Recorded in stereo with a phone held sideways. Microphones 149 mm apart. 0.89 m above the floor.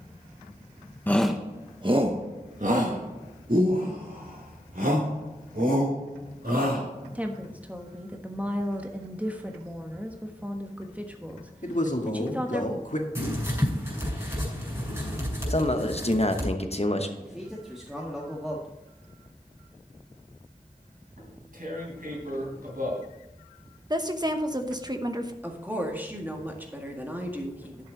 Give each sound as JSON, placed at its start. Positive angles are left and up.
{"t": 1.1, "sound": "a shout", "side_deg": 10, "distance_m": 0.8}
{"t": 7.2, "sound": "a woman speaking", "side_deg": -10, "distance_m": 1.2}
{"t": 11.6, "sound": "a man speaking", "side_deg": 55, "distance_m": 1.7}
{"t": 13.2, "sound": "writing", "side_deg": -20, "distance_m": 4.5}
{"t": 15.5, "sound": "a man speaking", "side_deg": 45, "distance_m": 1.0}
{"t": 17.2, "sound": "a man speaking", "side_deg": -5, "distance_m": 1.4}
{"t": 21.2, "sound": "tearing paper", "side_deg": -75, "distance_m": 3.0}
{"t": 23.9, "sound": "a woman speaking", "side_deg": -30, "distance_m": 0.9}
{"t": 25.4, "sound": "a woman speaking", "side_deg": -10, "distance_m": 1.8}